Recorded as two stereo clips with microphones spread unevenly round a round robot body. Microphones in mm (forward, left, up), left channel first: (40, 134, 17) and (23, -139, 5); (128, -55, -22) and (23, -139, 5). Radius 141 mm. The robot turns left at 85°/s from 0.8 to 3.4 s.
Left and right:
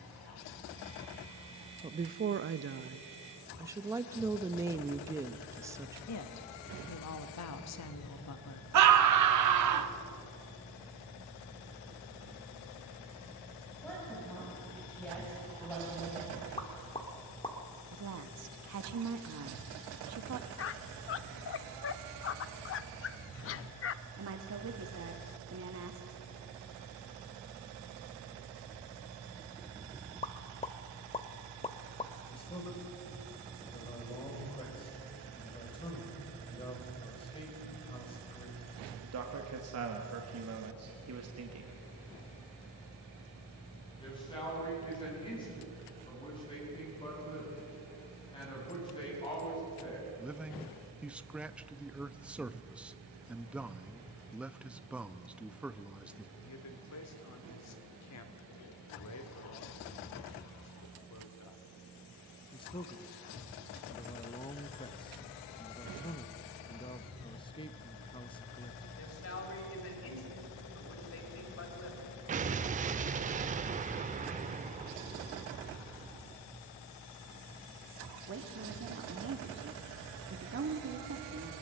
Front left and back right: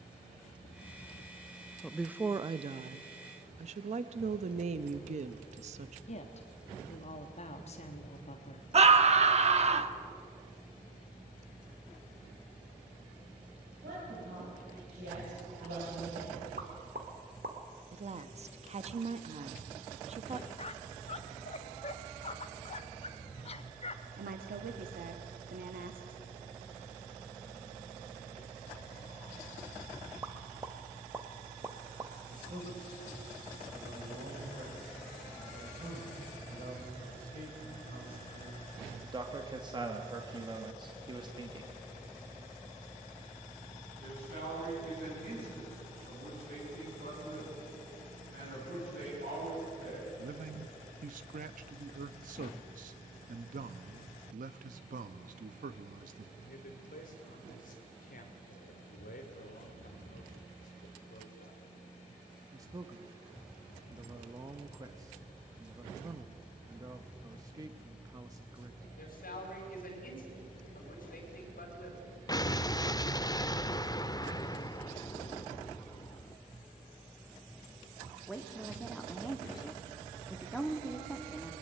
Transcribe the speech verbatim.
But before I die, I should like to know the name you give to such... Yet, we all bow Samuel Butler. Ah! Yes, at last, catching my eye, she thought... Am I still with you, sir? The man asked. The doctor kept silent for a few moments. He was thinking. Their salary is an incident of which they think but little, and of which they always pay. Living, he scratched the earth's surface, and dying, left his bones to fertilize the... He had been placed on his camp away for long. He spoke of it, and of our long quest, and of our tunnel, and of our escape from the House of Collective. Their salary is an incident of which they think but little. Wait till I get out my handkerchief. If it's only for your touch,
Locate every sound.
1.8 s a woman speaking: 30° right, 0.6 m; by 6.0 s 165° right, 0.6 m
6.1 s a woman speaking: 70° left, 1.3 m
8.7 s a scream: 100° right, 2 m
13.8 s a woman speaking: 170° left, 4.5 m
16.6 s a pop: 160° left, 1.4 m
17.9 s a woman speaking: 105° right, 1.3 m
20.6 s a squeak: 85° left, 0.5 m
24.2 s a woman speaking: 135° right, 1.1 m
30.2 s a pop: 150° left, 0.7 m
32.3 s a man speaking: 160° left, 4 m
39.0 s a man speaking: 85° right, 1.8 m
44.0 s a man speaking: 160° left, 7 m
50.2 s a man speaking: 175° right, 0.6 m
56.4 s a man speaking: 60° left, 2.5 m
62.5 s a man speaking: 150° left, 0.7 m
69.0 s a man speaking: 45° left, 4.5 m
72.3 s an explosion: 30° right, 0.8 m
78.3 s a woman speaking: 50° right, 1.8 m